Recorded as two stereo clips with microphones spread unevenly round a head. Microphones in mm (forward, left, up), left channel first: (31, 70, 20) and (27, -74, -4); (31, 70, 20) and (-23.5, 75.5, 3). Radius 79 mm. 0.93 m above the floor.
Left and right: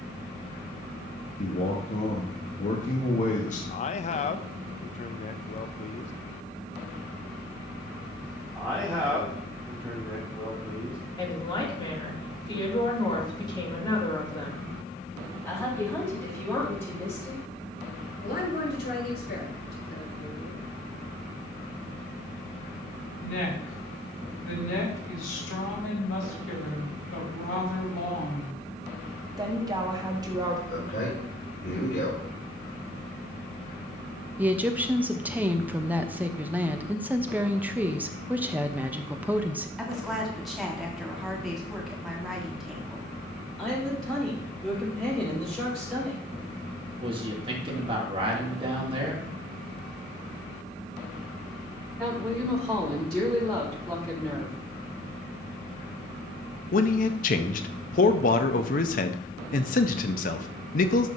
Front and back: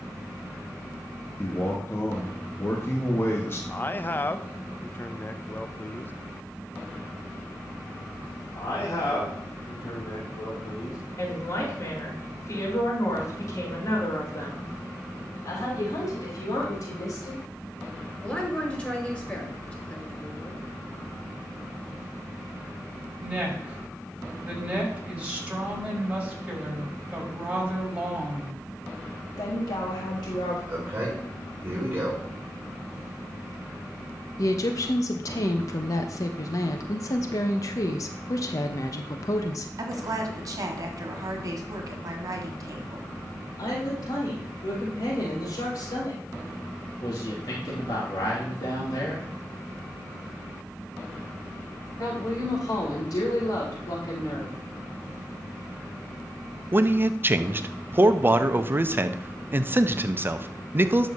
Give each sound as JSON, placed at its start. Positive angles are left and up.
{"t": 1.4, "sound": "a man speaking", "azimuth_deg": 50, "distance_m": 1.4}
{"t": 3.7, "sound": "a man speaking", "azimuth_deg": 55, "distance_m": 0.6}
{"t": 8.5, "sound": "a man speaking", "azimuth_deg": -10, "distance_m": 3.0}
{"t": 11.2, "sound": "a woman speaking", "azimuth_deg": 25, "distance_m": 4.0}
{"t": 15.4, "sound": "a woman speaking", "azimuth_deg": 10, "distance_m": 4.0}
{"t": 18.2, "sound": "a woman speaking", "azimuth_deg": 70, "distance_m": 5.0}
{"t": 23.2, "sound": "a woman speaking", "azimuth_deg": 110, "distance_m": 4.0}
{"t": 29.4, "sound": "a woman speaking", "azimuth_deg": -30, "distance_m": 1.5}
{"t": 30.7, "sound": "a man speaking", "azimuth_deg": 130, "distance_m": 3.5}
{"t": 34.4, "sound": "a woman speaking", "azimuth_deg": -25, "distance_m": 0.9}
{"t": 39.8, "sound": "a woman speaking", "azimuth_deg": 180, "distance_m": 1.6}
{"t": 43.6, "sound": "a man speaking", "azimuth_deg": -5, "distance_m": 4.5}
{"t": 47.0, "sound": "a man speaking", "azimuth_deg": -40, "distance_m": 3.0}
{"t": 52.0, "sound": "a woman speaking", "azimuth_deg": 0, "distance_m": 4.5}
{"t": 56.7, "sound": "a man speaking", "azimuth_deg": 135, "distance_m": 0.7}